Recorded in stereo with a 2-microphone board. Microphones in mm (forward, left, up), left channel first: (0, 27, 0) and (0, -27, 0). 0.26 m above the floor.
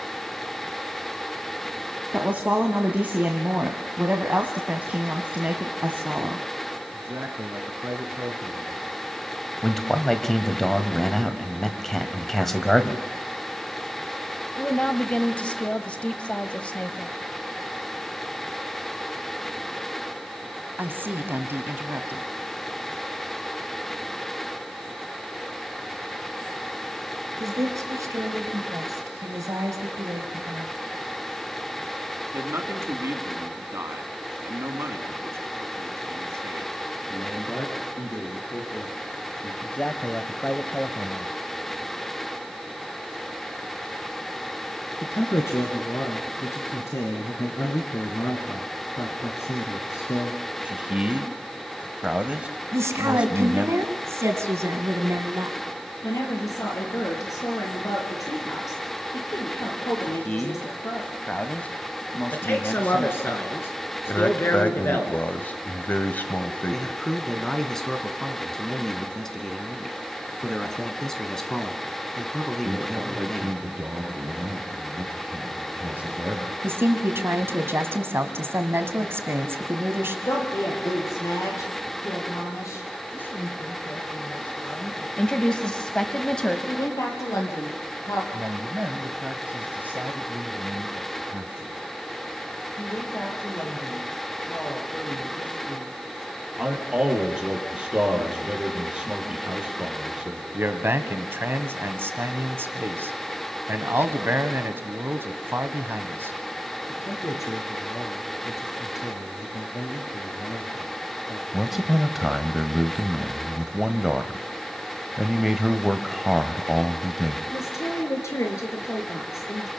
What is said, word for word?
That will swallow not a D C anymore. Whatever else the French king wants to make us swallow. Exactly, like a private trophy. When twilight came, the dog ran out and met Cat in the castle garden. We were now beginning to scale the steep sides of Snaefell. I see, Dundee interrupted. His lips were slowly compressed, and his eyes were filled with blood. He had nothing to leave him when he died, and no money with which to put him into any trade. The man barked eagerly for blood. Exactly like a private telephone line. The temperature of the water which it contained had been unequally modified by proximity of the stone. Should he, the proudest, this hallowed Pimpernel? Said Suzanne with a merry laugh. Whenever he saw a bird soaring above the treetops, he couldn't help hoping it was Mister Crow. Proudest? Most but take some other signs. Still barely developed. Was in very small figures. They have proved a naughty historical problem to many an investigating mind, for their authentic history has fallen, and probably will ever remain. The dog ran out and met Cat in the castle garden. He seemed to be trying to adjust himself to some mental experience he could neither sh- Don't be a big snatch, he admonished. Introduce the suspected material. He went back to London. How? Among the men, the practice is decidedly one of passion. He went back to London. How early the fifties. I always like the stars better than smoky house fires, sir. You're banking trends and Stymian space, and Aldebaran and its worlds are far behind us. The temperature of the water which it contained had been unequally modified. Once upon a time there lived a man with one daughter, and he made her work hard all the day. Miss Terry returned to the play box and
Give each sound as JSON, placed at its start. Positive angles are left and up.
{"t": 2.1, "sound": "a woman speaking", "side_deg": -30, "distance_m": 1.6}
{"t": 6.9, "sound": "a man speaking", "side_deg": -45, "distance_m": 3.0}
{"t": 9.6, "sound": "a man speaking", "side_deg": 5, "distance_m": 1.7}
{"t": 14.6, "sound": "a woman speaking", "side_deg": 20, "distance_m": 1.2}
{"t": 20.8, "sound": "a woman speaking", "side_deg": -40, "distance_m": 1.6}
{"t": 27.4, "sound": "a woman speaking", "side_deg": -75, "distance_m": 4.0}
{"t": 32.3, "sound": "a man speaking", "side_deg": -55, "distance_m": 2.5}
{"t": 37.1, "sound": "a man speaking", "side_deg": 40, "distance_m": 5.0}
{"t": 39.6, "sound": "a man speaking", "side_deg": 20, "distance_m": 1.0}
{"t": 45.0, "sound": "a man speaking", "side_deg": 55, "distance_m": 3.0}
{"t": 50.6, "sound": "a man speaking", "side_deg": -20, "distance_m": 1.4}
{"t": 52.7, "sound": "a woman speaking", "side_deg": -55, "distance_m": 2.5}
{"t": 56.0, "sound": "a woman speaking", "side_deg": 80, "distance_m": 6.5}
{"t": 60.0, "sound": "a man speaking", "side_deg": 25, "distance_m": 1.7}
{"t": 62.3, "sound": "a man speaking", "side_deg": 45, "distance_m": 3.5}
{"t": 64.1, "sound": "a man speaking", "side_deg": 30, "distance_m": 1.4}
{"t": 66.7, "sound": "a man speaking", "side_deg": 10, "distance_m": 2.0}
{"t": 72.6, "sound": "a man speaking", "side_deg": -30, "distance_m": 6.0}
{"t": 76.6, "sound": "a woman speaking", "side_deg": -45, "distance_m": 2.0}
{"t": 80.2, "sound": "a woman speaking", "side_deg": 70, "distance_m": 8.0}
{"t": 83.1, "sound": "a woman speaking", "side_deg": 35, "distance_m": 3.0}
{"t": 85.2, "sound": "a woman speaking", "side_deg": 15, "distance_m": 1.4}
{"t": 86.7, "sound": "a woman speaking", "side_deg": 80, "distance_m": 6.5}
{"t": 88.3, "sound": "a man speaking", "side_deg": -30, "distance_m": 1.4}
{"t": 92.8, "sound": "a woman speaking", "side_deg": 40, "distance_m": 6.0}
{"t": 96.6, "sound": "a man speaking", "side_deg": -15, "distance_m": 6.0}
{"t": 100.5, "sound": "a man speaking", "side_deg": -45, "distance_m": 1.7}
{"t": 106.9, "sound": "a man speaking", "side_deg": 65, "distance_m": 4.0}
{"t": 111.5, "sound": "a man speaking", "side_deg": -5, "distance_m": 1.2}
{"t": 117.5, "sound": "a woman speaking", "side_deg": 60, "distance_m": 4.0}